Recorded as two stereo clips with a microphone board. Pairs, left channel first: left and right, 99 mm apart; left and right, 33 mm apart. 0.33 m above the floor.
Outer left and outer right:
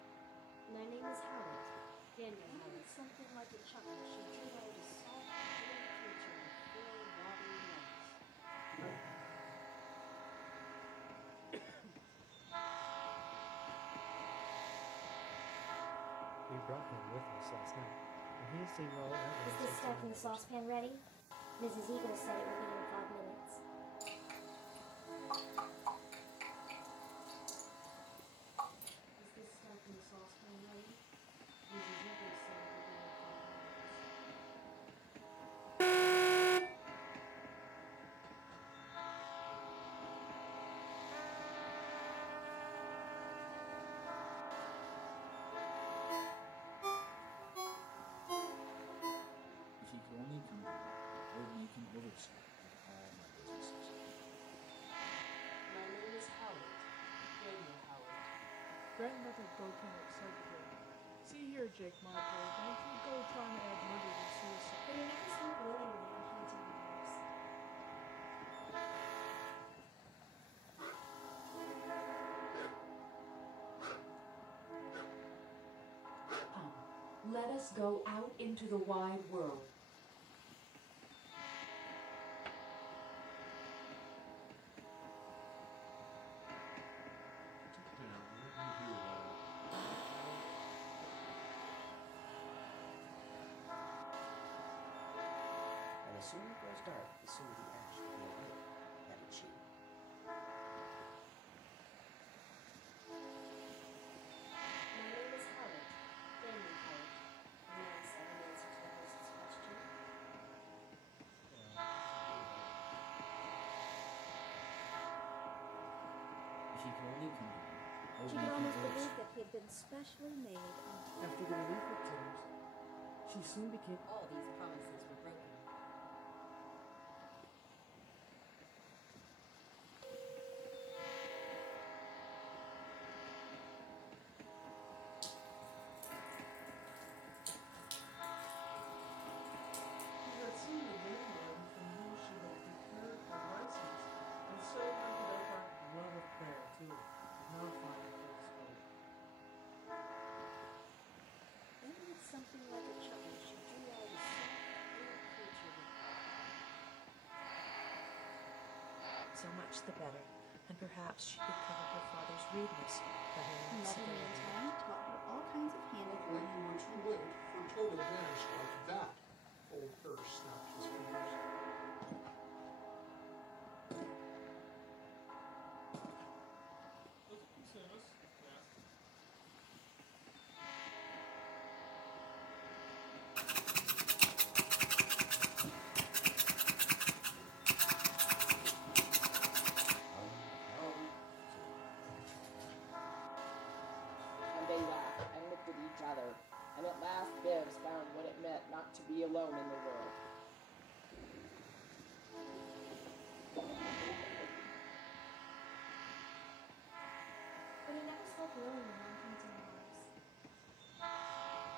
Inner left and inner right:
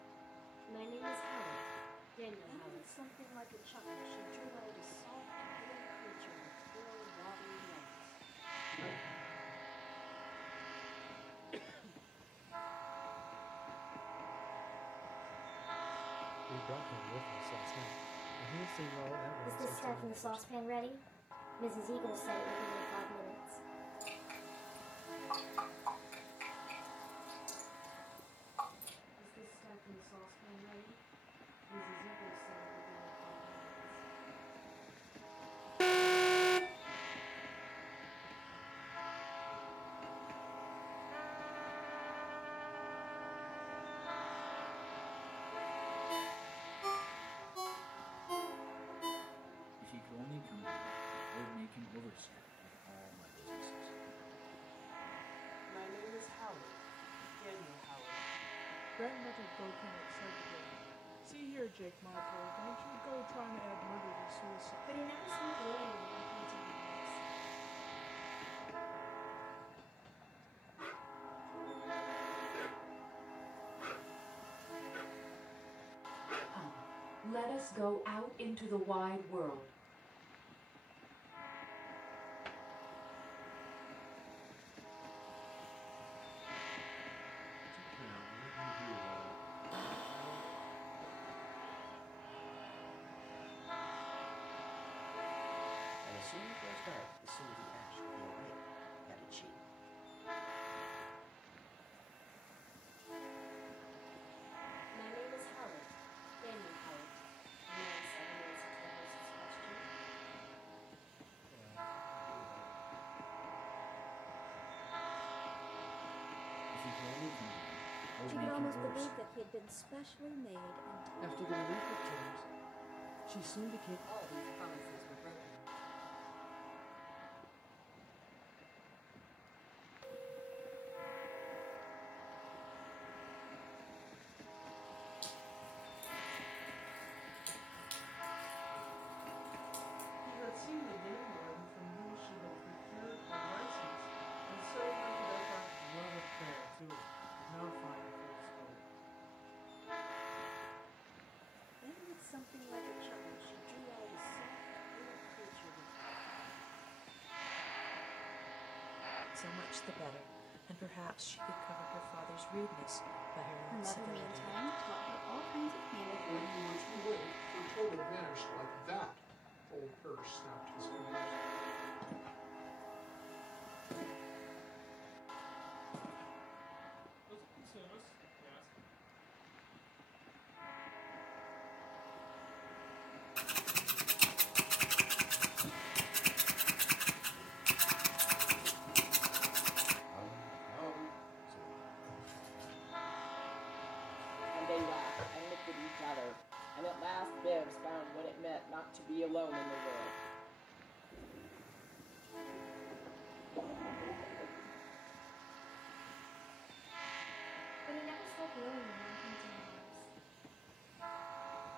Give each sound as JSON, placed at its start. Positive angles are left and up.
{"t": 0.7, "sound": "a woman speaking", "side_deg": 75, "distance_m": 5.5}
{"t": 2.5, "sound": "a woman speaking", "side_deg": 50, "distance_m": 3.5}
{"t": 8.7, "sound": "a piano", "side_deg": 60, "distance_m": 5.5}
{"t": 11.5, "sound": "a cough", "side_deg": 25, "distance_m": 1.0}
{"t": 16.5, "sound": "a man speaking", "side_deg": -5, "distance_m": 0.9}
{"t": 19.4, "sound": "a woman speaking", "side_deg": 80, "distance_m": 5.5}
{"t": 24.0, "sound": "dripping", "side_deg": 85, "distance_m": 6.5}
{"t": 29.2, "sound": "a woman speaking", "side_deg": 45, "distance_m": 7.0}
{"t": 35.8, "sound": "an alarm", "side_deg": 20, "distance_m": 0.5}
{"t": 41.1, "sound": "a trumpet", "side_deg": -15, "distance_m": 2.0}
{"t": 46.1, "sound": "a ringtone", "side_deg": 15, "distance_m": 2.5}
{"t": 49.8, "sound": "a man speaking", "side_deg": -45, "distance_m": 1.7}
{"t": 55.7, "sound": "a woman speaking", "side_deg": -45, "distance_m": 2.0}
{"t": 59.0, "sound": "a woman speaking", "side_deg": 0, "distance_m": 1.1}
{"t": 64.9, "sound": "a woman speaking", "side_deg": 75, "distance_m": 7.5}
{"t": 70.8, "sound": "a whoosh", "side_deg": 45, "distance_m": 1.1}
{"t": 76.5, "sound": "a woman speaking", "side_deg": 60, "distance_m": 9.0}
{"t": 82.5, "sound": "a cupboard door", "side_deg": 15, "distance_m": 2.0}
{"t": 87.7, "sound": "a man speaking", "side_deg": 70, "distance_m": 4.5}
{"t": 89.7, "sound": "a cupboard door", "side_deg": 55, "distance_m": 6.0}
{"t": 96.0, "sound": "a man speaking", "side_deg": 40, "distance_m": 1.9}
{"t": 104.9, "sound": "a woman speaking", "side_deg": 55, "distance_m": 9.0}
{"t": 111.2, "sound": "a man speaking", "side_deg": 30, "distance_m": 2.0}
{"t": 116.7, "sound": "a man speaking", "side_deg": 75, "distance_m": 7.0}
{"t": 118.3, "sound": "a woman speaking", "side_deg": 0, "distance_m": 0.8}
{"t": 121.2, "sound": "a man speaking", "side_deg": 20, "distance_m": 1.1}
{"t": 124.1, "sound": "a woman speaking", "side_deg": 55, "distance_m": 4.0}
{"t": 130.0, "sound": "a phone ringing", "side_deg": -55, "distance_m": 1.5}
{"t": 135.2, "sound": "dripping", "side_deg": 50, "distance_m": 7.0}
{"t": 140.3, "sound": "a woman speaking", "side_deg": 45, "distance_m": 5.5}
{"t": 145.8, "sound": "a man speaking", "side_deg": 60, "distance_m": 3.5}
{"t": 151.8, "sound": "a woman speaking", "side_deg": 65, "distance_m": 4.5}
{"t": 155.9, "sound": "breathing", "side_deg": 55, "distance_m": 1.3}
{"t": 159.3, "sound": "a woman speaking", "side_deg": 10, "distance_m": 1.0}
{"t": 163.7, "sound": "a woman speaking", "side_deg": 40, "distance_m": 5.0}
{"t": 166.0, "sound": "a woman speaking", "side_deg": 60, "distance_m": 6.0}
{"t": 172.0, "sound": "footsteps", "side_deg": 35, "distance_m": 2.5}
{"t": 177.3, "sound": "a man speaking", "side_deg": 85, "distance_m": 8.5}
{"t": 183.4, "sound": "scissors", "side_deg": 10, "distance_m": 1.2}
{"t": 190.1, "sound": "a man speaking", "side_deg": 30, "distance_m": 3.0}
{"t": 192.0, "sound": "a drawer", "side_deg": 55, "distance_m": 9.5}
{"t": 194.5, "sound": "a woman speaking", "side_deg": 40, "distance_m": 5.0}
{"t": 201.1, "sound": "a splash", "side_deg": 45, "distance_m": 5.0}
{"t": 207.9, "sound": "a woman speaking", "side_deg": 45, "distance_m": 2.0}